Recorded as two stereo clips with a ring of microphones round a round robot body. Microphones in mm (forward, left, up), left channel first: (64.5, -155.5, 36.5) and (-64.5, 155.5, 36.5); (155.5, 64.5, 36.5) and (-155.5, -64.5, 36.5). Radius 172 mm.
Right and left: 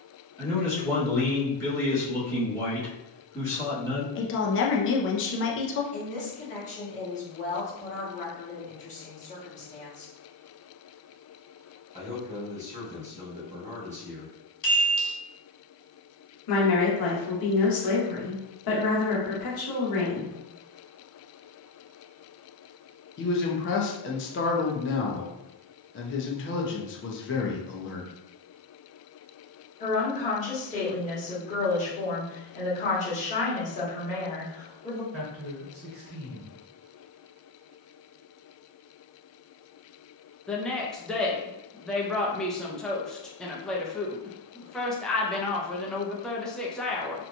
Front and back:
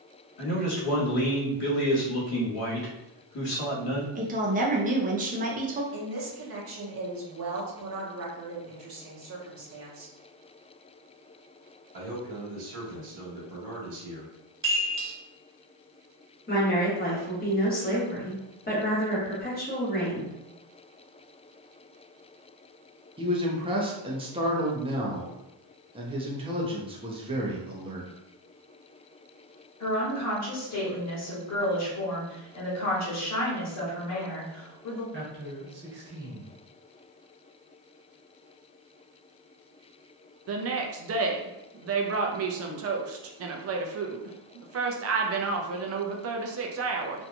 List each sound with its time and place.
0.4 s a man speaking: 15° left, 1.2 m
4.2 s a woman speaking: 100° right, 0.5 m
5.9 s a woman speaking: 130° right, 0.9 m
11.9 s a man speaking: straight behind, 1.1 m
14.6 s a chime: 80° right, 1.7 m
16.5 s a woman speaking: 40° right, 1.1 m
23.2 s a man speaking: 95° right, 0.6 m
29.8 s a woman speaking: 5° right, 1.3 m
35.1 s a man speaking: 150° left, 1.2 m
40.5 s a woman speaking: 155° right, 0.5 m